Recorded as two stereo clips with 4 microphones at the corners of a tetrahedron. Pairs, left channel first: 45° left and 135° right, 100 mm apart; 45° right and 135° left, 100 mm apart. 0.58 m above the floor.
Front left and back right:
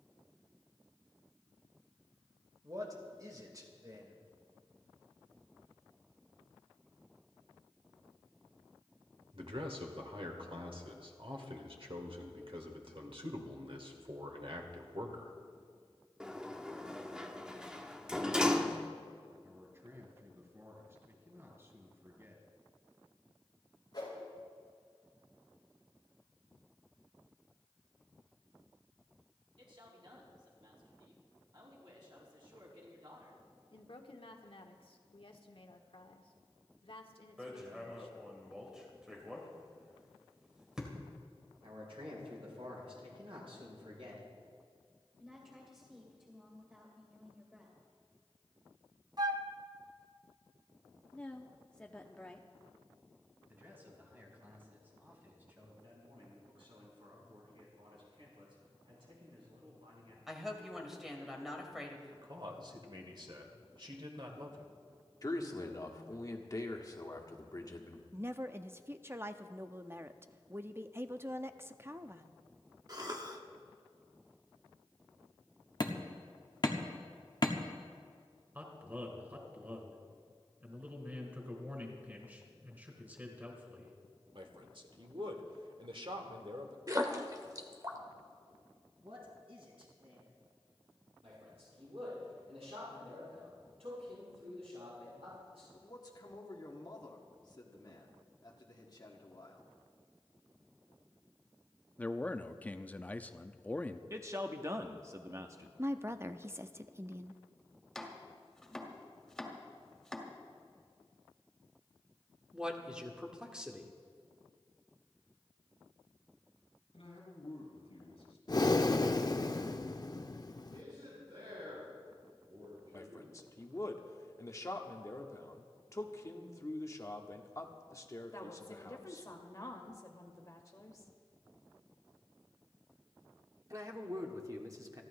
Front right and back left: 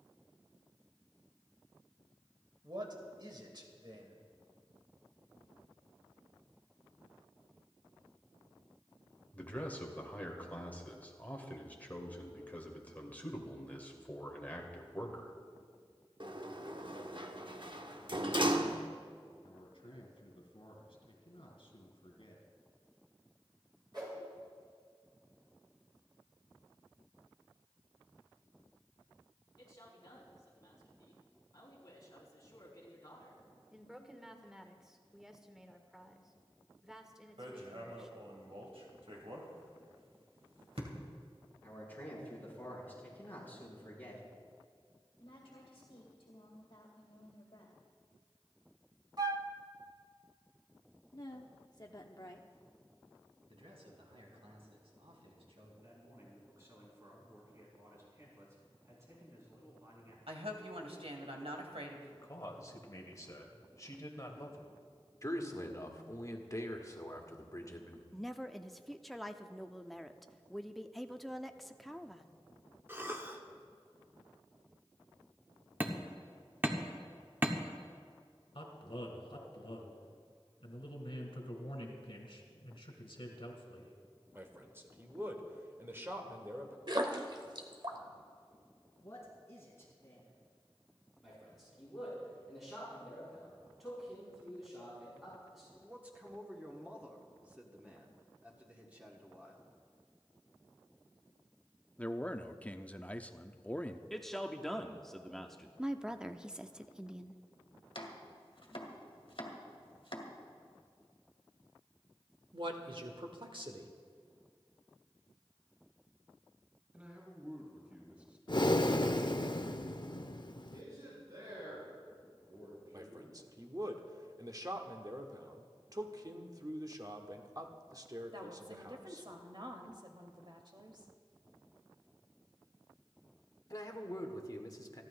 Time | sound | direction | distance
2.6 | a man speaking | 175° left | 2.5 m
9.3 | a man speaking | 115° right | 2 m
16.2 | a sliding door | 145° left | 0.9 m
19.4 | a man speaking | 75° right | 3.5 m
23.9 | a whoosh | 90° left | 5.5 m
29.6 | a man speaking | 95° right | 5 m
33.7 | a woman speaking | 50° left | 1.4 m
37.4 | hammering | 140° left | 2.5 m
41.6 | a man speaking | 115° right | 5.5 m
45.2 | a woman speaking | 60° right | 2.5 m
49.2 | a flute | straight behind | 0.9 m
51.1 | a woman speaking | 30° right | 0.8 m
53.5 | a man speaking | 155° left | 4 m
55.8 | a man speaking | 165° right | 6 m
60.3 | a woman speaking | 135° left | 2.5 m
62.2 | a man speaking | 100° right | 2 m
65.2 | a man speaking | straight ahead | 1.6 m
68.1 | a woman speaking | 130° right | 0.6 m
72.9 | a cough | 165° right | 1.4 m
75.8 | hammering | 70° left | 1.1 m
78.5 | a man speaking | 65° right | 3 m
84.3 | a man speaking | 160° right | 1.6 m
86.9 | a splash | 170° left | 1.3 m
89.0 | a man speaking | 105° right | 5 m
91.2 | a man speaking | 135° right | 5.5 m
95.7 | a man speaking | 70° left | 1.7 m
102.0 | a man speaking | straight ahead | 0.6 m
104.1 | a man speaking | 125° right | 0.8 m
105.8 | a woman speaking | 155° right | 0.6 m
108.0 | chopping | 40° right | 2.0 m
112.5 | a man speaking | 145° left | 1.6 m
116.9 | a man speaking | 60° left | 5 m
118.5 | breathing | 5° right | 0.6 m
120.7 | a man speaking | 175° right | 6.5 m
122.9 | a man speaking | 95° left | 1.2 m
128.3 | a woman speaking | 100° left | 1.8 m
133.7 | a man speaking | 85° right | 1.4 m